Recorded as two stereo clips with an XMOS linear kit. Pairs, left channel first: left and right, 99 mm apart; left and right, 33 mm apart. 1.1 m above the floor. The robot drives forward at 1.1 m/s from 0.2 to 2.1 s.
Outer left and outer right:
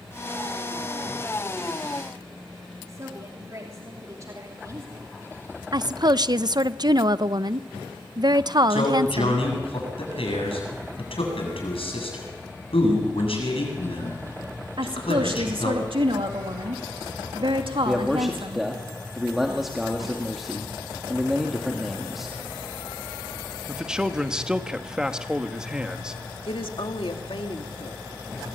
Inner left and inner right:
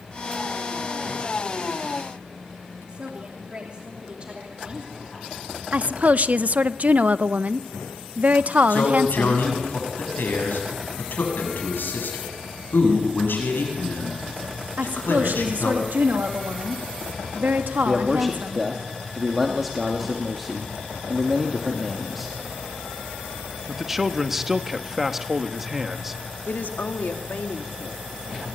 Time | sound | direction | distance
2.9 | a woman speaking | 35° right (ahead or behind) | 2.5 m
5.7 | a woman speaking | 50° right (ahead or behind) | 0.7 m
8.7 | a man speaking | 90° left | 7.5 m
14.8 | a woman speaking | 70° right (ahead or behind) | 2.5 m
17.9 | a man speaking | centre (ahead or behind) | 2.0 m
23.7 | a man speaking | 10° right (ahead or behind) | 1.4 m
26.5 | a woman speaking | 70° left (ahead or behind) | 2 m